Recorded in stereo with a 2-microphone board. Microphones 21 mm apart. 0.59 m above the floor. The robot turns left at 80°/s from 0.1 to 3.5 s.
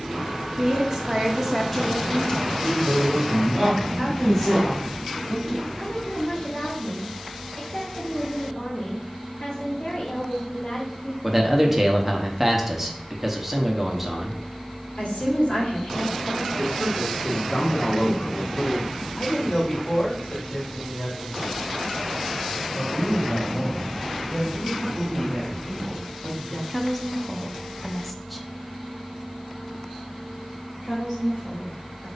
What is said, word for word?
He had expired this afternoon. Oh, how convenient. Thank you. Oh, no, no, not without me. Except that he was in the army, has been very ill with rheumatic fever. Or that other tale of how Hephaestus, because of similar goings on, As soon as I had had a cup, the truth just came dumping all over her with little, "I didn't know before," said Tiffany naturally. What really got going was he was not looking at that keyboard, but down. Troubles in the hold. A message. Troubles in the hold.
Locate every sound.
0.6 s a woman speaking: 85° right, 1.2 m; by 2.4 s 130° left, 1.2 m
2.5 s a man speaking: 90° right, 3.5 m; by 4.7 s 175° right, 3.5 m
3.8 s a woman speaking: 5° left (ahead or behind), 3.5 m
5.8 s a woman speaking: 40° left (ahead or behind), 1.5 m
11.2 s a man speaking: 10° right (ahead or behind), 1.0 m
15.0 s a woman speaking: 65° left (ahead or behind), 2.5 m
16.6 s a man speaking: 45° left (ahead or behind), 1.2 m
19.2 s a man speaking: 70° left (ahead or behind), 2 m
22.8 s a man speaking: 65° left (ahead or behind), 3 m
24.5 s a man speaking: 5° left (ahead or behind), 2 m
26.7 s a woman speaking: centre (ahead or behind), 0.8 m
30.8 s a woman speaking: 10° left (ahead or behind), 3 m